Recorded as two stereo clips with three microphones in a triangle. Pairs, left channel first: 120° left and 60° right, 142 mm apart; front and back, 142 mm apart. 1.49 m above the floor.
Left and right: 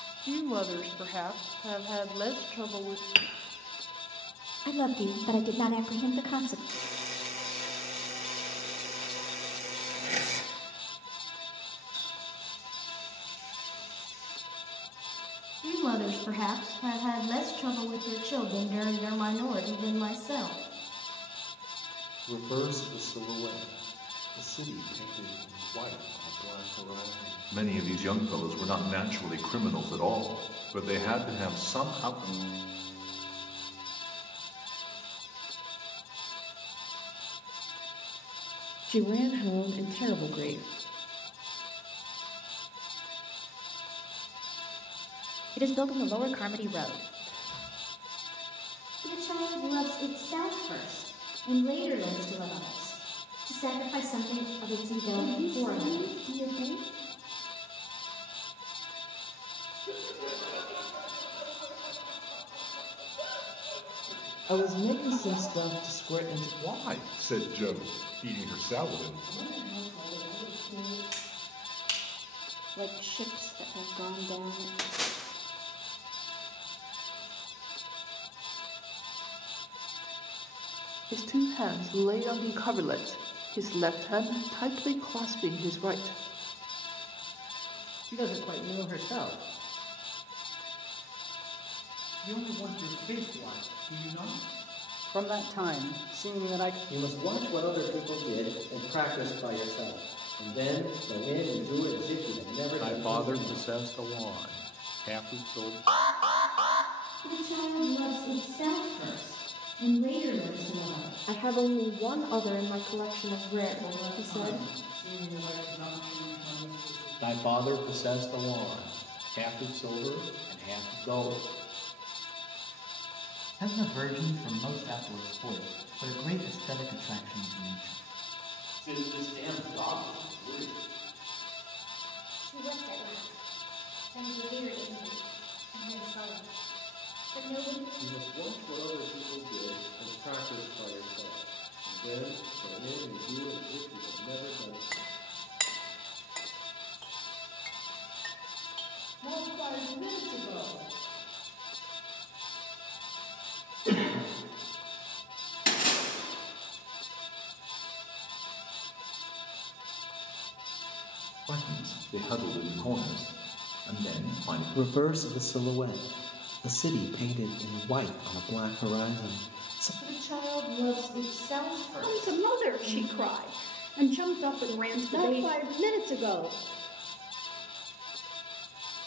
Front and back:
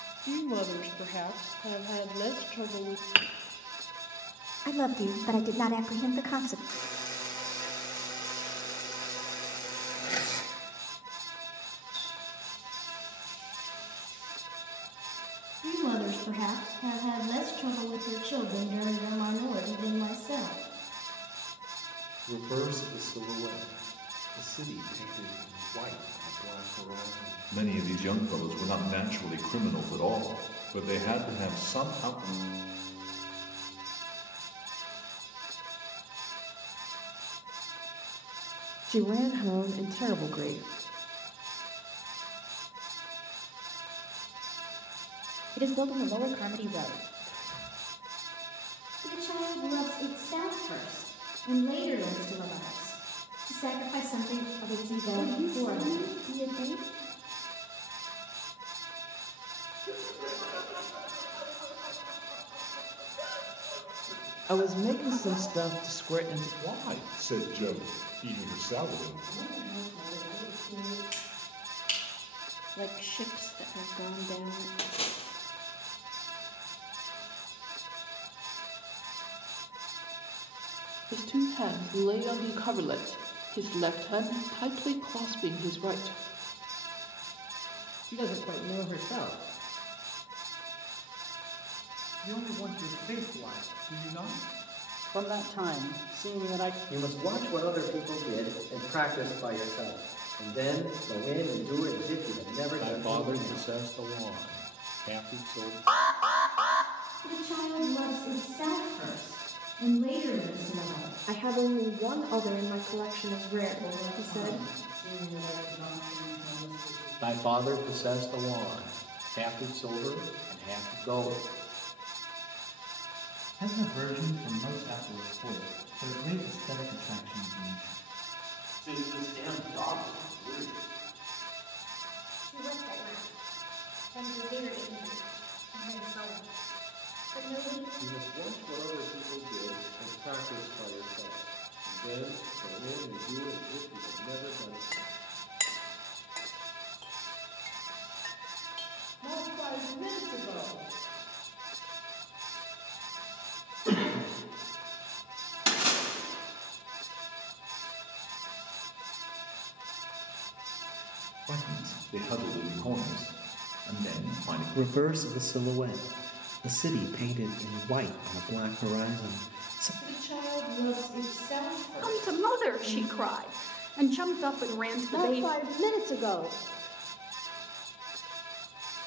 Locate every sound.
0.3 s a woman speaking: 15° left, 0.5 m
3.1 s hammering: 105° left, 0.6 m
4.7 s a woman speaking: 70° left, 0.6 m
6.7 s a buzzer: 50° right, 0.9 m
11.9 s a running tap: 55° left, 1.7 m
15.6 s a woman speaking: 145° right, 1.5 m
22.3 s a man speaking: 165° left, 1.2 m
27.5 s a man speaking: 25° left, 1.1 m
32.2 s a guitar: 85° left, 2.5 m
38.9 s a woman speaking: 115° left, 0.5 m
45.6 s a woman speaking: 150° right, 0.5 m
47.3 s whispering: 80° left, 4.5 m
49.0 s a woman speaking: 55° left, 1.8 m
55.1 s a woman speaking: 95° left, 1.7 m
59.9 s laughter: 115° left, 2 m
64.5 s a woman speaking: 90° left, 0.5 m
66.6 s a man speaking: 140° right, 0.9 m
69.3 s a woman speaking: 65° left, 4.5 m
71.1 s a finger snap: 5° left, 2.5 m
72.8 s a woman speaking: 10° right, 0.5 m
74.8 s a splash: 30° left, 0.5 m
81.1 s a woman speaking: 130° right, 0.5 m
88.1 s a man speaking: 50° left, 0.7 m
92.2 s a man speaking: 70° left, 1.8 m
95.1 s a man speaking: 125° right, 0.6 m
96.9 s a man speaking: 80° left, 1.7 m
102.8 s a man speaking: 160° right, 0.5 m
105.9 s an alarm: 105° right, 0.7 m
107.2 s a woman speaking: 95° left, 2.5 m
111.3 s a woman speaking: 160° left, 0.8 m
113.8 s a man speaking: 60° left, 5 m
117.2 s a man speaking: 130° left, 1.3 m
123.6 s a man speaking: 150° right, 1.4 m
128.8 s a man speaking: 90° left, 4.5 m
132.4 s a woman speaking: 75° left, 2.5 m
138.0 s a man speaking: 145° left, 1.1 m
144.9 s a clink: 150° right, 1.1 m
149.2 s a woman speaking: 75° left, 2.5 m
153.8 s a cough: 95° left, 5 m
155.7 s a splash: 130° left, 2 m
161.5 s a man speaking: 175° left, 1.2 m
164.8 s a man speaking: 165° left, 0.7 m
170.0 s a woman speaking: straight ahead, 2 m
172.0 s a woman speaking: 85° right, 0.5 m
175.1 s a woman speaking: 60° right, 0.6 m